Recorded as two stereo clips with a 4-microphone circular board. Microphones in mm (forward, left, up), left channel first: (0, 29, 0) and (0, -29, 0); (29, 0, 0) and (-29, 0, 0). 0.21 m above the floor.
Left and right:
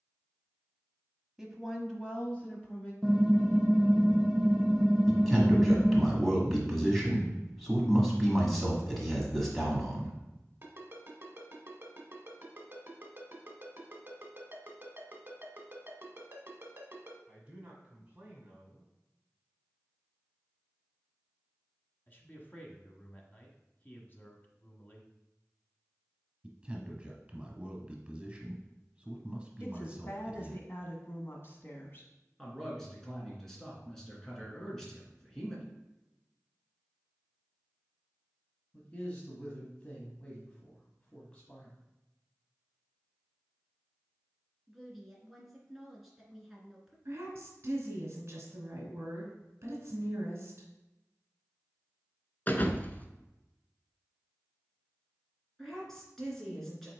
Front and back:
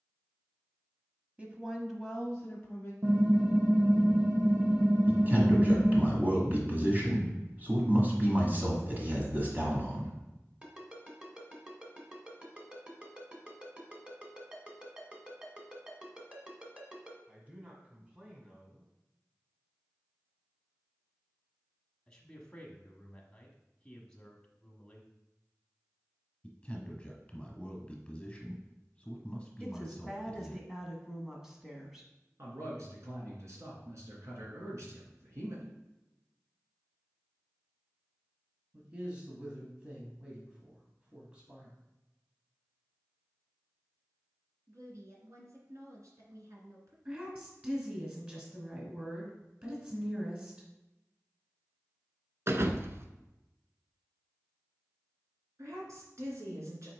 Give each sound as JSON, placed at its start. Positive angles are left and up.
{"t": 1.4, "sound": "a woman speaking", "azimuth_deg": -160, "distance_m": 1.0}
{"t": 3.0, "sound": "typing on a keyboard", "azimuth_deg": 170, "distance_m": 1.9}
{"t": 5.1, "sound": "a man speaking", "azimuth_deg": 180, "distance_m": 1.6}
{"t": 10.6, "sound": "a ringtone", "azimuth_deg": -115, "distance_m": 1.3}
{"t": 17.3, "sound": "a man speaking", "azimuth_deg": -135, "distance_m": 1.9}
{"t": 22.1, "sound": "a man speaking", "azimuth_deg": 70, "distance_m": 1.2}
{"t": 26.4, "sound": "a man speaking", "azimuth_deg": -40, "distance_m": 1.3}
{"t": 29.6, "sound": "a woman speaking", "azimuth_deg": 100, "distance_m": 1.3}
{"t": 32.4, "sound": "a man speaking", "azimuth_deg": 170, "distance_m": 2.5}
{"t": 38.7, "sound": "a man speaking", "azimuth_deg": 135, "distance_m": 1.4}
{"t": 44.7, "sound": "a woman speaking", "azimuth_deg": -175, "distance_m": 2.0}
{"t": 47.0, "sound": "a woman speaking", "azimuth_deg": -125, "distance_m": 2.0}
{"t": 52.5, "sound": "a thud", "azimuth_deg": 145, "distance_m": 0.6}
{"t": 55.6, "sound": "a woman speaking", "azimuth_deg": 175, "distance_m": 2.5}